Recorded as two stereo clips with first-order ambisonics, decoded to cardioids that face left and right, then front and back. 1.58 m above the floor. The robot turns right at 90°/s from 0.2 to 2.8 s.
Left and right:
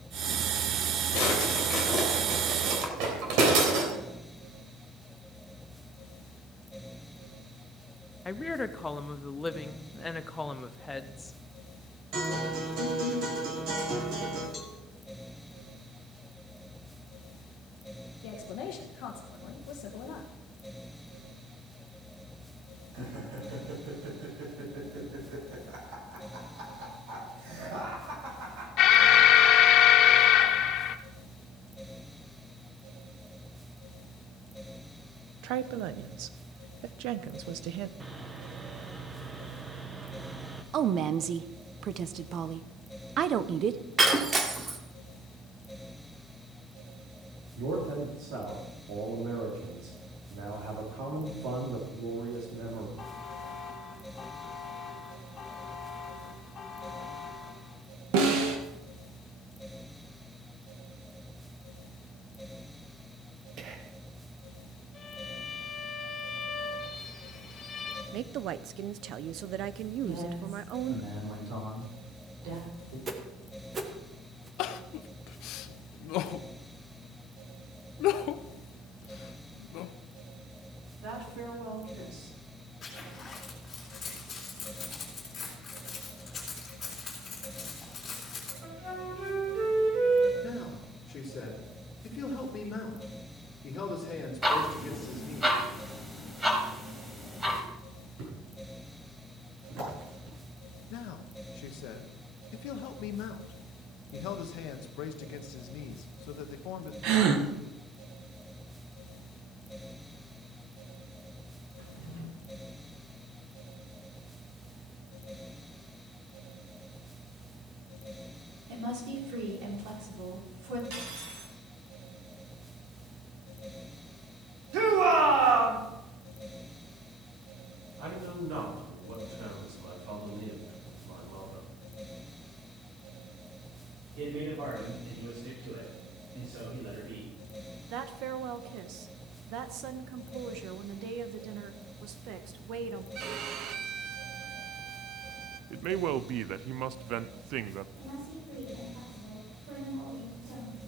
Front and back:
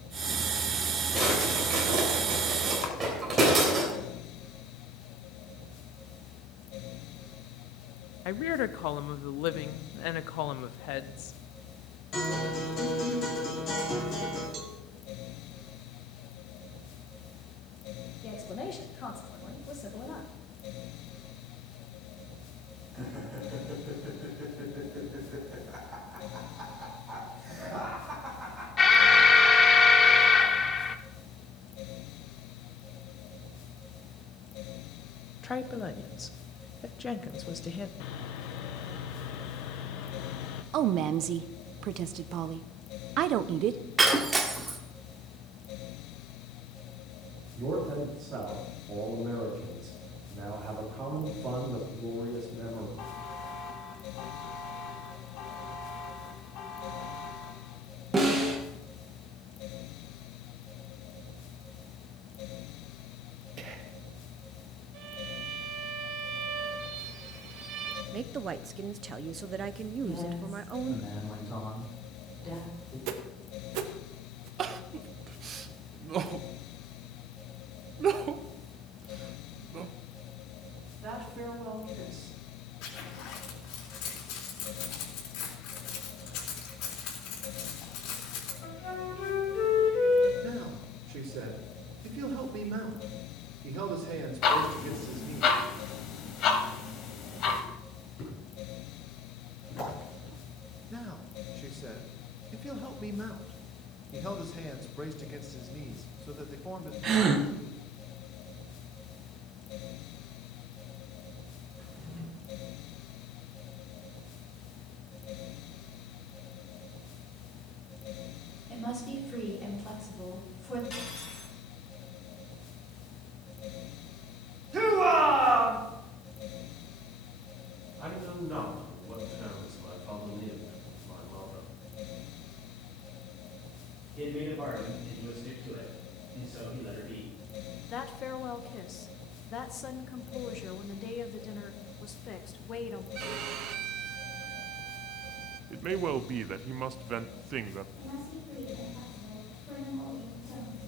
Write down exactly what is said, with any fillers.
I reared a column of the living and a column of heads. The explanation, consequently, was simple enough. Tripolenians. If Jenkins was to hit... Oh, Mamsie, protested Polly. I don't need it. North and South, all Americans, now have a common fund of glorious memory. Make the Whiteskins tell you so that I can use yes. it for my own... The man went on. Dad. No. No. No. That farewell kiss. Now, she said, if you'll help me mount. He held his hands braced against his knees. If you'll help me mount. He held his hands braced against his knees so that they formed a... It must be free and flexible for the... Hooah! I know not what terms my father lived. He had made a bargain, and he would stick to it, and so he let her be. That farewell kiss, that sudden composure when the day of the dinner was fixed, weighed on... It may well be that he must vent the thing that... It must be free and flexible for an emotional terms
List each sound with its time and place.
1.1 s a drawer: 100° left, 3.5 m; by 3.8 s 110° right, 3.5 m
2.8 s a splash: 5° left, 1.4 m
8.2 s a woman speaking: 10° left, 0.6 m
12.1 s a guitar: 60° right, 8.5 m
14.5 s a cowbell: 165° left, 1.8 m
18.2 s a woman speaking: 65° left, 1.4 m
22.9 s laughter: 100° right, 7.5 m
28.8 s an alarm: 65° left, 0.7 m
35.4 s a woman speaking: 75° right, 0.7 m
38.0 s sawing: 10° right, 1.0 m
40.7 s a woman speaking: 145° right, 0.6 m
44.0 s breaking glass: 130° right, 1.2 m
47.6 s a man speaking: 115° right, 2.5 m
53.0 s a buzzer: 20° left, 2.5 m
58.1 s a snare drum: 105° right, 2 m
63.6 s whispering: 140° right, 0.7 m
64.9 s a violin: 160° left, 1.8 m
68.1 s a woman speaking: 125° right, 0.5 m
70.0 s a man speaking: 70° right, 6 m
73.1 s a whoosh: 160° right, 1.2 m
74.6 s crying: 125° left, 0.6 m
81.0 s a woman speaking: 125° right, 3.5 m
82.8 s a zipper: 20° left, 3.5 m
88.6 s a flute: 20° right, 3 m
90.4 s a man speaking: 150° left, 3 m
94.4 s ticking: 10° right, 1.8 m
98.2 s a thud: 50° right, 6.5 m
100.9 s a man speaking: 90° left, 1.1 m
107.0 s a gasp: 125° right, 1.6 m
111.8 s a drawer: 105° right, 4.5 m
118.7 s a woman speaking: 75° right, 5 m
120.9 s cutlery clinking: 75° right, 8.5 m
124.7 s a shout: 110° right, 4 m
128.0 s a man speaking: 90° right, 8 m
134.2 s a man speaking: 100° right, 8 m
137.9 s a woman speaking: 55° right, 1.2 m
143.2 s a violin: 140° right, 0.7 m
145.7 s a man speaking: 130° right, 0.6 m
147.9 s a woman speaking: 90° right, 6 m